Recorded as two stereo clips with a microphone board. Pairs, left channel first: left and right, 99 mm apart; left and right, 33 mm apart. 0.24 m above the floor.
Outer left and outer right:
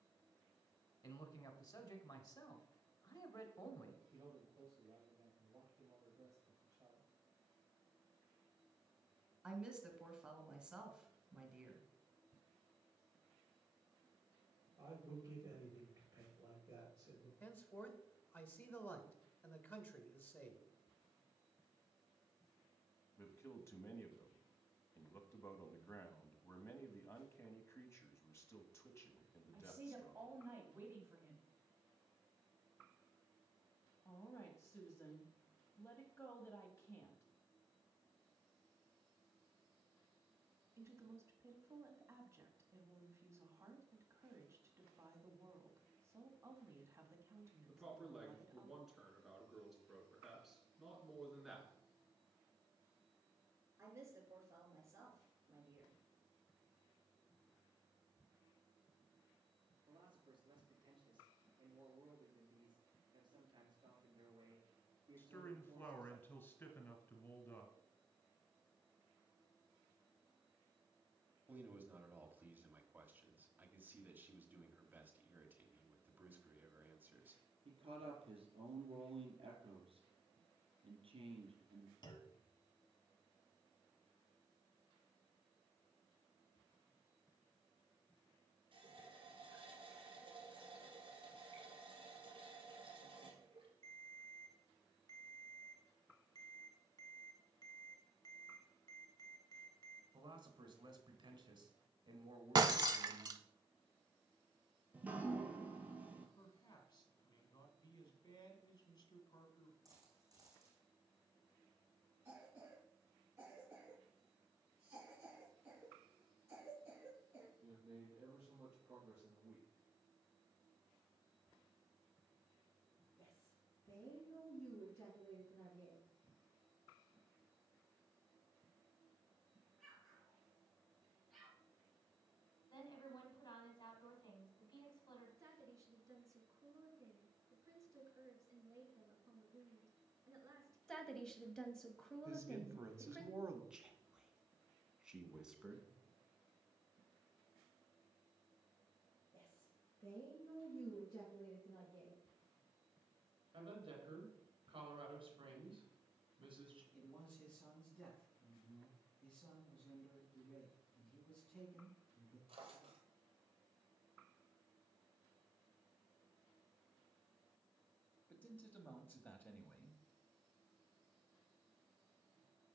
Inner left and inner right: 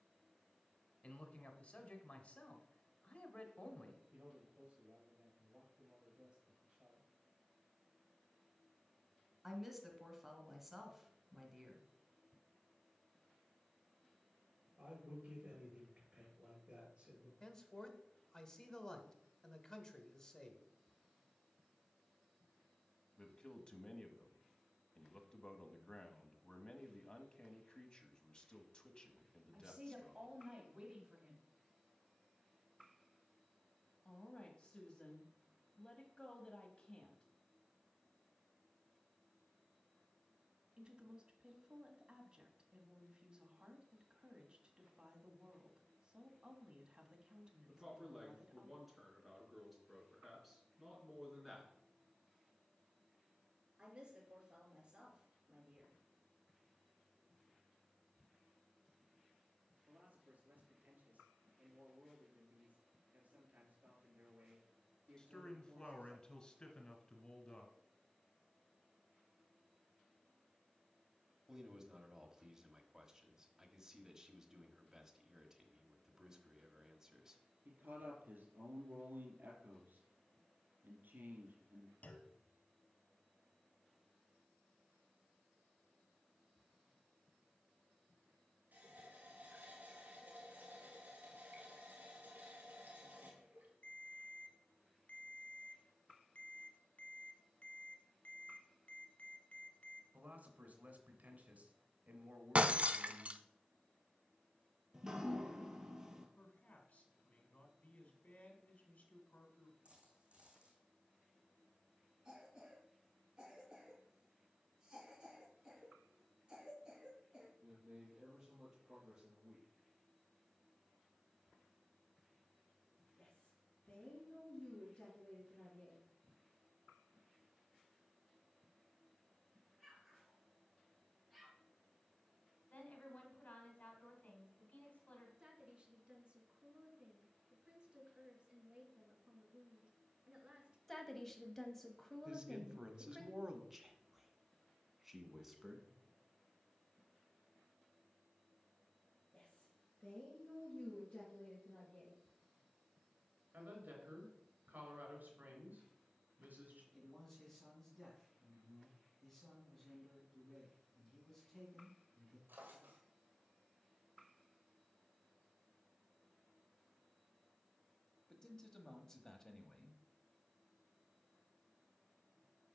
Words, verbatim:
In looking up the subject myself, I have read only I miss the poor fellow myself, my dear. I would give anything to pet like that, said the... Henceforth, I see the light, and the country is saved. We've killed too many of them. And he looked about on the ground, where many of the uncanny creatures were still twitching in the depths. I stayed up all night waiting for him. All right, Susan. Let it go that I can't. Into the most pitiful and abject it will infuse a heart and courage to defy the world, so ugly it have the countenance. The proper length for one turn about a girl's throat, perhaps. Not more than that. I miss the poor fellow myself, my dear. Philosophers less pretentious and more worldly than these have sometimes felt in their way. Stir in flour until stiff enough to mold up. Polina was not at all pleased at my questions. I could see that she was doing her best to irritate me with the brusquerie of her answers. He caught up his own rolling echoes and changed and... Philosophers less pretentious and more worldly than these. Perhaps it may not be as bad as Mister Parker. We have made ever so much progress in a week. Yes, they know you ejaculated Thénardier. Then everyone put on its outdoor things. The phoenix fluttered. Sad that he should have done so cruel a thing. The prince took herbs and laid them upon the wound. And at last... Sad that he should have done so cruel a thing. His inference is moral. Gently, she whispered. Yes, they know you ejaculated Thénardier. Ella Decker, Colorado Springs, Missus It was his son's death. Mm-hmm. His son was under duress, and he was taken into the... But didn't it amount to that anyway?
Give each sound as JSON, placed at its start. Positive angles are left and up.
{"t": 1.0, "sound": "a man speaking", "side_deg": 45, "distance_m": 1.4}
{"t": 4.1, "sound": "a man speaking", "side_deg": -35, "distance_m": 1.9}
{"t": 9.4, "sound": "a woman speaking", "side_deg": -10, "distance_m": 1.5}
{"t": 14.8, "sound": "a man speaking", "side_deg": -40, "distance_m": 4.5}
{"t": 17.4, "sound": "a man speaking", "side_deg": 20, "distance_m": 1.0}
{"t": 23.2, "sound": "a man speaking", "side_deg": 30, "distance_m": 1.2}
{"t": 29.5, "sound": "a woman speaking", "side_deg": -25, "distance_m": 1.5}
{"t": 34.0, "sound": "a woman speaking", "side_deg": 30, "distance_m": 1.2}
{"t": 40.8, "sound": "a woman speaking", "side_deg": -30, "distance_m": 1.7}
{"t": 47.7, "sound": "a man speaking", "side_deg": -5, "distance_m": 3.0}
{"t": 53.8, "sound": "a woman speaking", "side_deg": -30, "distance_m": 4.5}
{"t": 59.9, "sound": "a man speaking", "side_deg": -55, "distance_m": 3.5}
{"t": 65.2, "sound": "a man speaking", "side_deg": 25, "distance_m": 1.4}
{"t": 71.5, "sound": "a man speaking", "side_deg": -20, "distance_m": 1.3}
{"t": 77.7, "sound": "a man speaking", "side_deg": -70, "distance_m": 3.0}
{"t": 82.0, "sound": "a clunk", "side_deg": 50, "distance_m": 1.3}
{"t": 88.7, "sound": "a running tap", "side_deg": -60, "distance_m": 3.0}
{"t": 93.8, "sound": "a ringtone", "side_deg": 45, "distance_m": 1.1}
{"t": 100.1, "sound": "a man speaking", "side_deg": -55, "distance_m": 1.6}
{"t": 102.5, "sound": "breaking glass", "side_deg": -45, "distance_m": 0.6}
{"t": 104.9, "sound": "dripping", "side_deg": -15, "distance_m": 1.3}
{"t": 106.4, "sound": "a man speaking", "side_deg": 50, "distance_m": 1.9}
{"t": 109.8, "sound": "a dropped coin", "side_deg": -35, "distance_m": 5.0}
{"t": 112.2, "sound": "a cough", "side_deg": -25, "distance_m": 3.5}
{"t": 117.6, "sound": "a man speaking", "side_deg": -25, "distance_m": 3.0}
{"t": 123.2, "sound": "a woman speaking", "side_deg": 30, "distance_m": 3.5}
{"t": 129.8, "sound": "an explosion", "side_deg": 0, "distance_m": 3.5}
{"t": 132.7, "sound": "a woman speaking", "side_deg": 55, "distance_m": 2.5}
{"t": 135.4, "sound": "a woman speaking", "side_deg": -35, "distance_m": 2.5}
{"t": 140.9, "sound": "a woman speaking", "side_deg": 5, "distance_m": 1.0}
{"t": 142.2, "sound": "a man speaking", "side_deg": -30, "distance_m": 1.0}
{"t": 143.7, "sound": "a man speaking", "side_deg": -5, "distance_m": 1.7}
{"t": 149.3, "sound": "a woman speaking", "side_deg": 45, "distance_m": 3.0}
{"t": 153.5, "sound": "a woman speaking", "side_deg": -65, "distance_m": 3.5}
{"t": 156.9, "sound": "a man speaking", "side_deg": 15, "distance_m": 2.5}
{"t": 162.5, "sound": "a drawer", "side_deg": -85, "distance_m": 2.0}
{"t": 168.3, "sound": "a man speaking", "side_deg": 15, "distance_m": 1.1}